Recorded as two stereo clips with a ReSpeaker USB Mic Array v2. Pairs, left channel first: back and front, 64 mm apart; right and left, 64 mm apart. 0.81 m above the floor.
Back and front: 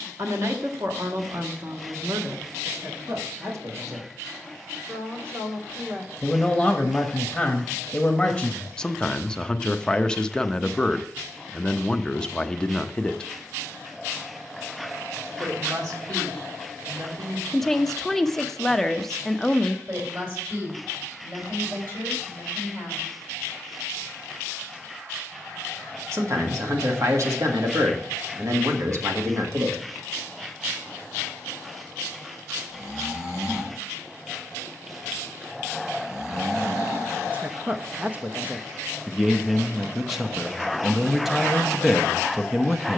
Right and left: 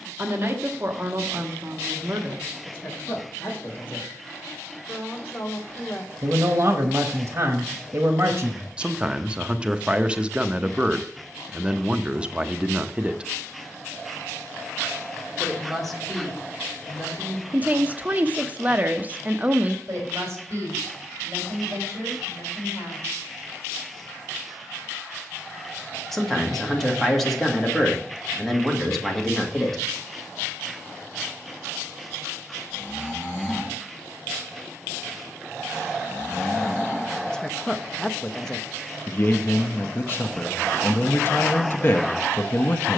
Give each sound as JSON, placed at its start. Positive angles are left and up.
{"t": 0.2, "sound": "a woman speaking", "azimuth_deg": 40, "distance_m": 1.3}
{"t": 2.6, "sound": "a woman speaking", "azimuth_deg": -35, "distance_m": 3.0}
{"t": 4.9, "sound": "a woman speaking", "azimuth_deg": -45, "distance_m": 1.7}
{"t": 6.2, "sound": "a man speaking", "azimuth_deg": 105, "distance_m": 0.9}
{"t": 8.8, "sound": "a man speaking", "azimuth_deg": 125, "distance_m": 0.5}
{"t": 15.4, "sound": "a woman speaking", "azimuth_deg": 0, "distance_m": 2.5}
{"t": 17.5, "sound": "a woman speaking", "azimuth_deg": 105, "distance_m": 0.5}
{"t": 19.9, "sound": "a woman speaking", "azimuth_deg": 45, "distance_m": 4.5}
{"t": 26.1, "sound": "a man speaking", "azimuth_deg": -5, "distance_m": 1.5}
{"t": 32.7, "sound": "snoring", "azimuth_deg": -25, "distance_m": 4.5}
{"t": 37.2, "sound": "a woman speaking", "azimuth_deg": -20, "distance_m": 0.6}
{"t": 39.1, "sound": "a man speaking", "azimuth_deg": -85, "distance_m": 0.8}